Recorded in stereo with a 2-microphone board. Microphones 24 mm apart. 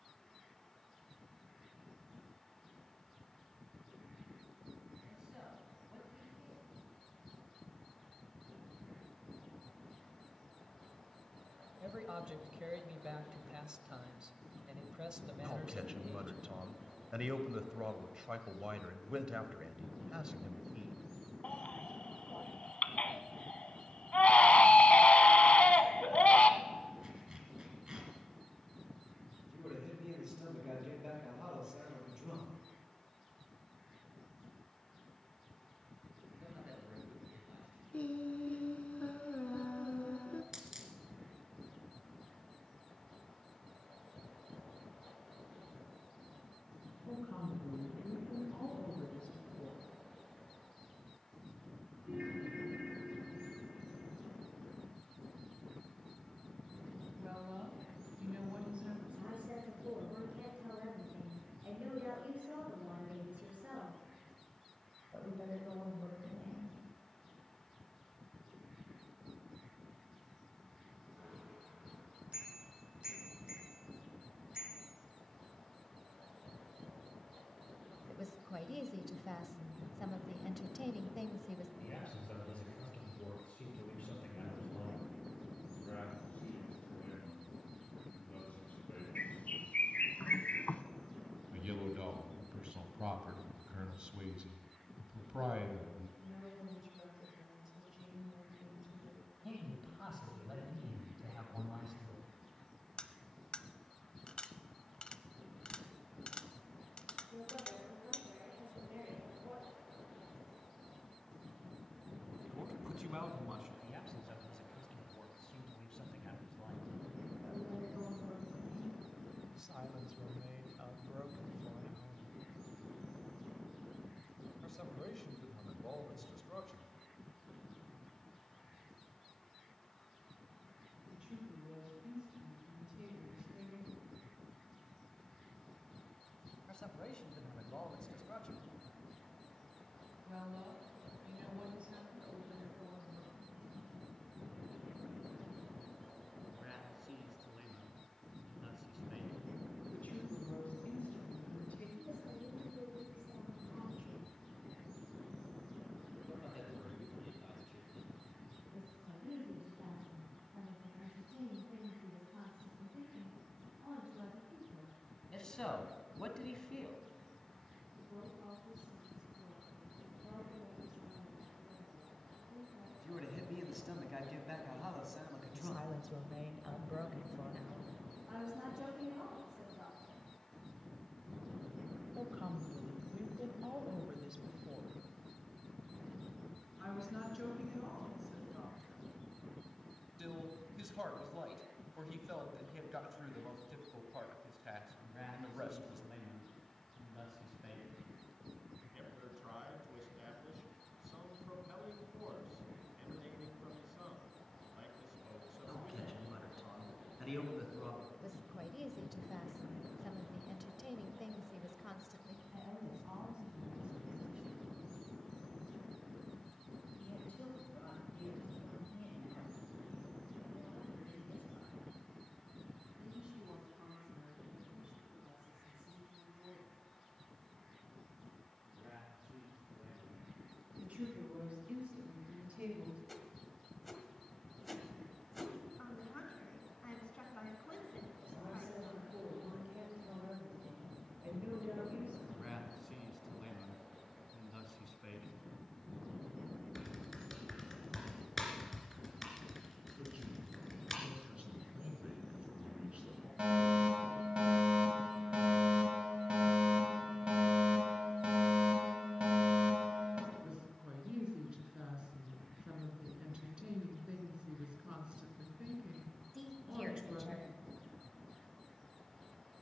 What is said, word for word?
Every object carried me back to past times, and impressed the I'll manners of catch the him, muttered ancient. Tom, and he opened the throttle a trifle wider and went after Andy, passing him with ease. If you would have hit me in the stomach, I'd get back a hollow sound like a drum. You know how that worked with the earplugs, didn't you? Full convoy anything all over District four. Well, love, you know what has happened? I've said before, one can't tell everything, and no doubt you saw the water babies yourself. But we better go and look for Danny. It was quite easy to fasten some of the entertaining things he was... The absence of his accounting fork seemed to leave something out of line. Gravel seems thin. Nothing spacious. A yellow dog, personal property of Colonel Swayze, the proprietor of the... Marilyn interrupted her until Jane Moore came to her. Can't you possibly let it be easy to have one last look? Your brother, Uncle Garrett, has been married for court. Court puts you out much. The absence of his accounting fork seemed to leave something out of his life. But we better go and look for Danny. Silence remained unbroken for an hour. Our separation couldn't have involved its destruction. The trooper rose instantly from the table, staring. Our separation couldn't have involved its destruction. Well, love, you know what has happened? But we better go and look for Danny. Wrath seized Helena, and thus he spake. The trooper rose instantly from the table. He was claiming to be a witness at my palm tree. You know how that worked with the advisory? It was quite easy to fasten some of the entertaining things he was constantly thinking of onto other people. If so, what did he feel? He broke off his sentence abruptly and held the letters on the back of the envelope. If you were to hit me in the stomach, I'd give back a hollow sound like a drum. Silence remained unbroken for an hour. I was not joking at all, said the doctor. Oh, come, Lily. We've been all over this before. I was not joking at all, said the doctor. Still, his heart was light, for he felt that he had got through the most difficult part of his task, and the rest was Helena. And thus he spake. Kepler tried to establish some propelling force emanating from the sun, like the spokes of a wheel. I'll catch him, muttered Tom, and he opened the throttle. It was quite easy to fasten some of the entertaining things he was constantly... I owe this all to your exposition. He had choked Brock dead before he had known it. I don't want to get in his line. Maybe she wants Thomas married to the person who has the sensational motive. Wrath seized Helena. The trooper rose instantly from the table. On the contrary, I am struck by a coincidence. As I've said before, one can't tell everything, and no doubt you saw. Wrath seized Helena, and thus he spake. The key. Don't touch the plane, baby, before we reach the hall. It was quite easy to fasten some of the entertaining things he was constantly thinking. See, here's the turn.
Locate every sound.
5.1 s a man speaking: 30° right (ahead or behind), 2.5 m
11.8 s a man speaking: 35° right (ahead or behind), 1.0 m
15.4 s a man speaking: 30° right (ahead or behind), 1.0 m
21.4 s a baby crying: 65° left (ahead or behind), 0.8 m
27.0 s a zipper: 35° right (ahead or behind), 3 m
29.4 s a man speaking: 30° right (ahead or behind), 6.5 m
36.4 s a man speaking: 75° right (ahead or behind), 5 m
37.9 s singing: 70° left (ahead or behind), 0.7 m
40.5 s a dropped coin: 20° right (ahead or behind), 1.8 m
47.1 s a woman speaking: 35° left (ahead or behind), 3 m
52.1 s a ringtone: 45° right (ahead or behind), 2.5 m
57.2 s a woman speaking: 55° right (ahead or behind), 1.5 m
59.0 s a woman speaking: 75° right (ahead or behind), 6 m
65.1 s a woman speaking: 25° left (ahead or behind), 6 m
71.2 s a bicycle bell: 55° right (ahead or behind), 8 m
78.1 s a woman speaking: 5° left (ahead or behind), 1.0 m
81.8 s a man speaking: 55° left (ahead or behind), 5.5 m
85.7 s a man speaking: 70° left (ahead or behind), 5.5 m
89.2 s a bird: 80° left, 0.5 m
91.5 s a man speaking: 45° right (ahead or behind), 1.3 m
96.2 s a woman speaking: 20° right (ahead or behind), 6 m
99.4 s a man speaking: 5° right (ahead or behind), 8.5 m
103.0 s cutlery clinking: 45° left (ahead or behind), 0.6 m
107.3 s a woman speaking: 80° right, 5.5 m
112.5 s a man speaking: 25° right (ahead or behind), 2 m
113.8 s a man speaking: 30° left (ahead or behind), 1.8 m
117.4 s a woman speaking: 60° right (ahead or behind), 9 m
119.5 s a woman speaking: 20° right (ahead or behind), 1.1 m
124.6 s a man speaking: 10° left (ahead or behind), 1.4 m
131.1 s a woman speaking: 40° right (ahead or behind), 8 m
136.7 s a man speaking: 35° left (ahead or behind), 1.6 m
140.2 s a woman speaking: 50° right (ahead or behind), 2.5 m
142.2 s a woman speaking: 65° right (ahead or behind), 3 m
146.5 s a man speaking: 10° right (ahead or behind), 2.5 m
149.9 s a woman speaking: 65° left (ahead or behind), 5 m
152.0 s a woman speaking: 75° right (ahead or behind), 8.5 m
156.3 s a man speaking: centre (ahead or behind), 7 m
158.6 s a woman speaking: 85° right, 8.5 m
165.3 s a man speaking: 25° left (ahead or behind), 1.7 m
167.9 s a woman speaking: 25° right (ahead or behind), 6 m
172.9 s a man speaking: 5° right (ahead or behind), 2.5 m
175.5 s a woman speaking: centre (ahead or behind), 0.9 m
178.2 s a woman speaking: 55° right (ahead or behind), 8 m
182.2 s a woman speaking: 35° right (ahead or behind), 1.5 m
186.8 s a woman speaking: 5° right (ahead or behind), 4 m
190.2 s a man speaking: 10° right (ahead or behind), 1.8 m
195.0 s a man speaking: centre (ahead or behind), 2 m
198.9 s a man speaking: 15° right (ahead or behind), 2.5 m
205.7 s a man speaking: centre (ahead or behind), 3.5 m
208.1 s a woman speaking: centre (ahead or behind), 1.0 m
212.5 s a woman speaking: 40° right (ahead or behind), 2 m
217.0 s a man speaking: 75° left (ahead or behind), 6 m
223.0 s a woman speaking: 40° right (ahead or behind), 2.5 m
228.7 s a man speaking: 30° right (ahead or behind), 6 m
230.8 s a woman speaking: 60° right (ahead or behind), 5 m
233.1 s a whoosh: 5° left (ahead or behind), 1.6 m
235.8 s a woman speaking: 40° left (ahead or behind), 3 m
238.2 s a woman speaking: 80° right, 5.5 m
242.3 s a man speaking: 5° left (ahead or behind), 2.5 m
246.8 s typing on a keyboard: 10° left (ahead or behind), 2.5 m
250.0 s a man speaking: 55° right (ahead or behind), 4 m
253.4 s a fire alarm: 45° right (ahead or behind), 3 m
260.3 s a woman speaking: 40° right (ahead or behind), 3 m
266.3 s a woman speaking: 5° left (ahead or behind), 2 m